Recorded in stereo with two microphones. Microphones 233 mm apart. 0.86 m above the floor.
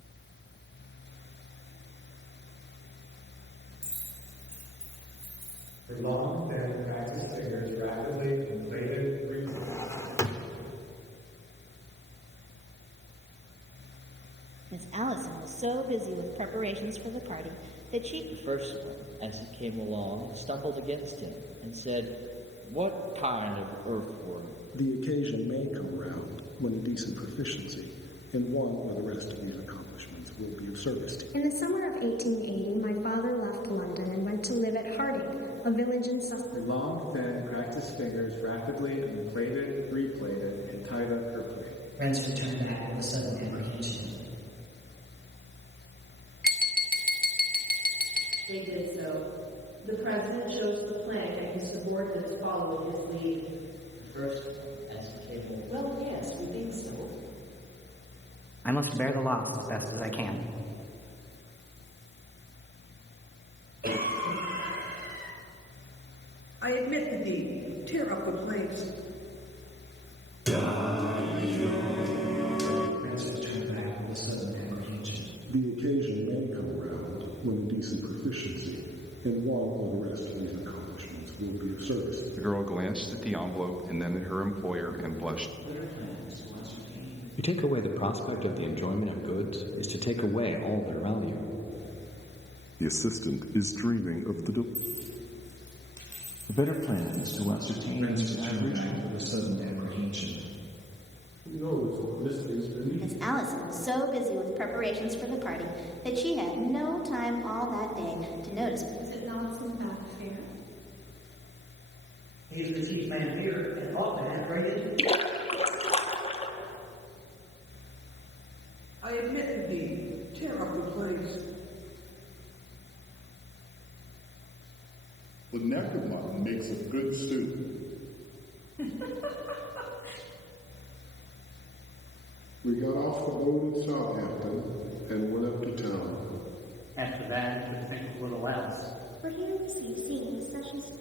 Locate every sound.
3.8 s keys jangling: 25° right (ahead or behind), 3.5 m; by 5.8 s 45° right (ahead or behind), 4 m
5.9 s a man speaking: 40° right (ahead or behind), 5 m
9.5 s a drawer: 15° left (ahead or behind), 0.7 m
14.7 s a woman speaking: 30° right (ahead or behind), 0.8 m
18.3 s a man speaking: 30° right (ahead or behind), 0.8 m
24.7 s a man speaking: 70° left (ahead or behind), 0.8 m
31.3 s a woman speaking: 45° left (ahead or behind), 0.9 m
36.5 s a man speaking: 70° left (ahead or behind), 1.0 m
42.0 s a man speaking: 45° right (ahead or behind), 4.5 m
46.4 s tapping: 40° left (ahead or behind), 1.3 m
48.5 s a woman speaking: 60° right (ahead or behind), 1.8 m
54.0 s a man speaking: 50° right (ahead or behind), 3 m
55.7 s a woman speaking: 25° right (ahead or behind), 2.5 m
58.6 s a man speaking: 5° left (ahead or behind), 1.0 m
63.8 s a cough: 40° right (ahead or behind), 3 m
66.6 s a man speaking: 55° left (ahead or behind), 1.5 m
70.5 s singing: centre (ahead or behind), 1.6 m
73.0 s a man speaking: 65° right (ahead or behind), 2 m
75.5 s a man speaking: 75° right (ahead or behind), 1.1 m
82.4 s a man speaking: 5° right (ahead or behind), 0.8 m
85.6 s a man speaking: 25° right (ahead or behind), 3 m
87.4 s a man speaking: 25° left (ahead or behind), 0.9 m
92.8 s a man speaking: 10° left (ahead or behind), 0.6 m
94.8 s a dropped coin: 10° left (ahead or behind), 4 m
96.5 s a man speaking: 15° left (ahead or behind), 0.8 m
98.0 s a man speaking: 50° right (ahead or behind), 1.2 m
101.5 s a man speaking: centre (ahead or behind), 3 m
103.0 s a woman speaking: centre (ahead or behind), 1.7 m
109.0 s a woman speaking: 45° right (ahead or behind), 2.5 m
112.5 s a man speaking: 15° right (ahead or behind), 5 m
115.0 s a splash: 25° left (ahead or behind), 0.6 m
119.0 s a man speaking: 25° right (ahead or behind), 1.6 m
125.5 s a man speaking: 35° left (ahead or behind), 1.5 m
128.8 s a giggle: 10° left (ahead or behind), 2 m
132.6 s a man speaking: 55° left (ahead or behind), 1.3 m
137.0 s a man speaking: 15° right (ahead or behind), 2.5 m
139.2 s a woman speaking: 60° right (ahead or behind), 1.8 m